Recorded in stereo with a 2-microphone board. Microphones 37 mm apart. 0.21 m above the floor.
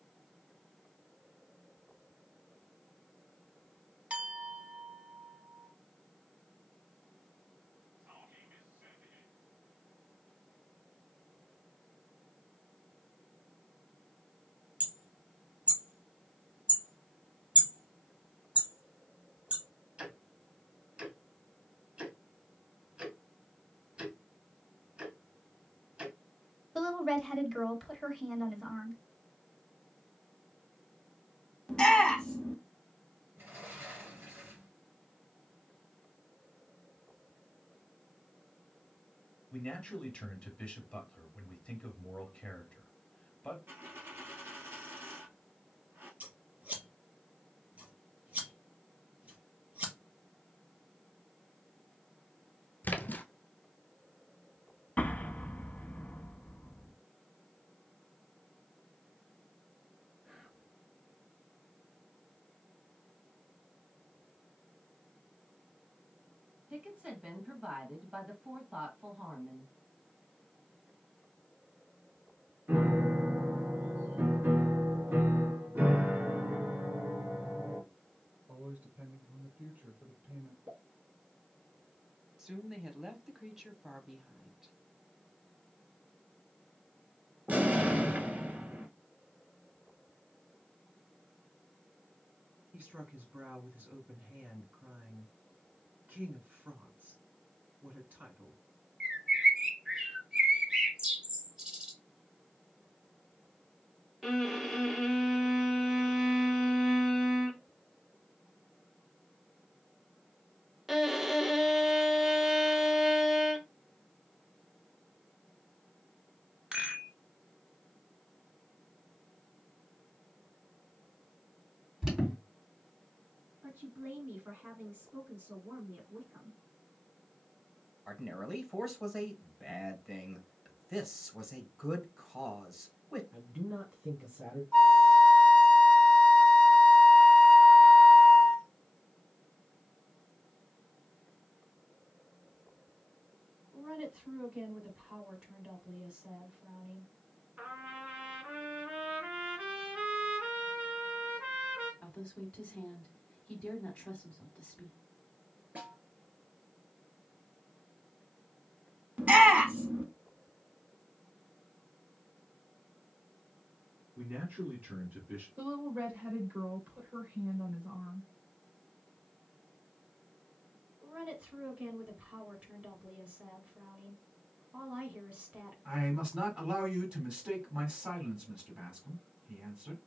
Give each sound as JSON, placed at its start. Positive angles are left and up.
{"t": 4.1, "sound": "a clink", "side_deg": -35, "distance_m": 1.1}
{"t": 8.0, "sound": "whispering", "side_deg": -50, "distance_m": 3.0}
{"t": 14.8, "sound": "hammering", "side_deg": -30, "distance_m": 1.5}
{"t": 20.0, "sound": "ticking", "side_deg": -35, "distance_m": 1.6}
{"t": 26.8, "sound": "a woman speaking", "side_deg": -5, "distance_m": 1.5}
{"t": 31.7, "sound": "a shout", "side_deg": 20, "distance_m": 1.2}
{"t": 33.4, "sound": "a sliding door", "side_deg": -70, "distance_m": 2.5}
{"t": 39.5, "sound": "a man speaking", "side_deg": 25, "distance_m": 1.3}
{"t": 43.7, "sound": "a dropped coin", "side_deg": -70, "distance_m": 1.5}
{"t": 46.2, "sound": "scissors", "side_deg": -40, "distance_m": 3.0}
{"t": 52.8, "sound": "a splash", "side_deg": 55, "distance_m": 0.6}
{"t": 55.0, "sound": "an explosion", "side_deg": 40, "distance_m": 0.6}
{"t": 60.2, "sound": "whispering", "side_deg": -10, "distance_m": 1.1}
{"t": 66.7, "sound": "a woman speaking", "side_deg": -25, "distance_m": 1.5}
{"t": 72.7, "sound": "a piano", "side_deg": -75, "distance_m": 1.1}
{"t": 78.5, "sound": "a man speaking", "side_deg": -45, "distance_m": 3.5}
{"t": 80.7, "sound": "a pop", "side_deg": -40, "distance_m": 2.5}
{"t": 82.4, "sound": "a woman speaking", "side_deg": -10, "distance_m": 1.0}
{"t": 87.5, "sound": "an explosion", "side_deg": -40, "distance_m": 1.2}
{"t": 92.7, "sound": "a woman speaking", "side_deg": -50, "distance_m": 2.5}
{"t": 99.0, "sound": "a bird", "side_deg": -15, "distance_m": 1.2}
{"t": 104.2, "sound": "a violin", "side_deg": 0, "distance_m": 1.1}
{"t": 110.9, "sound": "a violin", "side_deg": -5, "distance_m": 0.5}
{"t": 116.7, "sound": "a rattle", "side_deg": -30, "distance_m": 1.2}
{"t": 122.0, "sound": "an alarm", "side_deg": -15, "distance_m": 2.5}
{"t": 123.6, "sound": "a woman speaking", "side_deg": -65, "distance_m": 2.5}
{"t": 128.1, "sound": "a man speaking", "side_deg": -5, "distance_m": 1.3}
{"t": 133.3, "sound": "a man speaking", "side_deg": -30, "distance_m": 2.0}
{"t": 134.7, "sound": "a flute", "side_deg": 25, "distance_m": 0.8}
{"t": 143.7, "sound": "a woman speaking", "side_deg": -30, "distance_m": 2.0}
{"t": 147.6, "sound": "a trumpet", "side_deg": -40, "distance_m": 2.5}
{"t": 152.0, "sound": "a woman speaking", "side_deg": 30, "distance_m": 1.2}
{"t": 155.8, "sound": "a snare drum", "side_deg": -40, "distance_m": 3.0}
{"t": 159.2, "sound": "a shout", "side_deg": -45, "distance_m": 1.8}
{"t": 164.2, "sound": "a man speaking", "side_deg": -55, "distance_m": 1.8}
{"t": 165.6, "sound": "a woman speaking", "side_deg": -60, "distance_m": 2.5}
{"t": 171.0, "sound": "a woman speaking", "side_deg": -45, "distance_m": 2.0}
{"t": 175.8, "sound": "a man speaking", "side_deg": -30, "distance_m": 1.9}